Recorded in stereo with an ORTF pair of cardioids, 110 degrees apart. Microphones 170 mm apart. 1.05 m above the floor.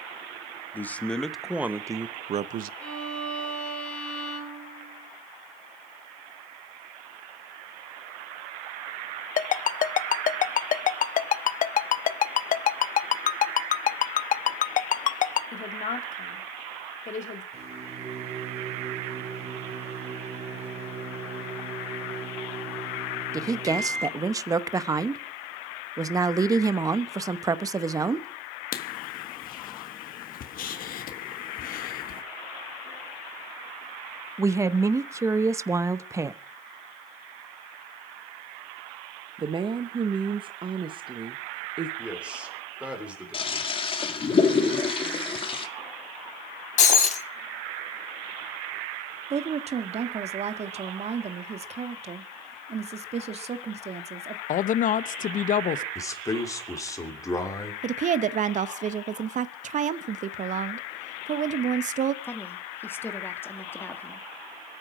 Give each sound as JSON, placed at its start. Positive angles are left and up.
{"t": 0.7, "sound": "a man speaking", "azimuth_deg": 10, "distance_m": 1.3}
{"t": 2.8, "sound": "a violin", "azimuth_deg": 10, "distance_m": 4.0}
{"t": 9.4, "sound": "a ringtone", "azimuth_deg": 55, "distance_m": 0.8}
{"t": 15.5, "sound": "a woman speaking", "azimuth_deg": 50, "distance_m": 2.5}
{"t": 17.5, "sound": "a microwave", "azimuth_deg": -35, "distance_m": 2.5}
{"t": 23.3, "sound": "a woman speaking", "azimuth_deg": -20, "distance_m": 0.9}
{"t": 28.7, "sound": "writing", "azimuth_deg": 60, "distance_m": 1.6}
{"t": 34.4, "sound": "a woman speaking", "azimuth_deg": -15, "distance_m": 0.7}
{"t": 39.4, "sound": "a woman speaking", "azimuth_deg": -30, "distance_m": 0.7}
{"t": 42.0, "sound": "a man speaking", "azimuth_deg": -5, "distance_m": 3.5}
{"t": 43.3, "sound": "a toilet flushing", "azimuth_deg": 30, "distance_m": 1.6}
{"t": 46.8, "sound": "breaking glass", "azimuth_deg": 50, "distance_m": 2.5}
{"t": 49.3, "sound": "a woman speaking", "azimuth_deg": -40, "distance_m": 1.8}
{"t": 54.5, "sound": "a man speaking", "azimuth_deg": 50, "distance_m": 0.7}
{"t": 56.0, "sound": "a man speaking", "azimuth_deg": 20, "distance_m": 3.0}
{"t": 57.8, "sound": "a woman speaking", "azimuth_deg": -45, "distance_m": 0.9}
{"t": 62.2, "sound": "a woman speaking", "azimuth_deg": 15, "distance_m": 1.7}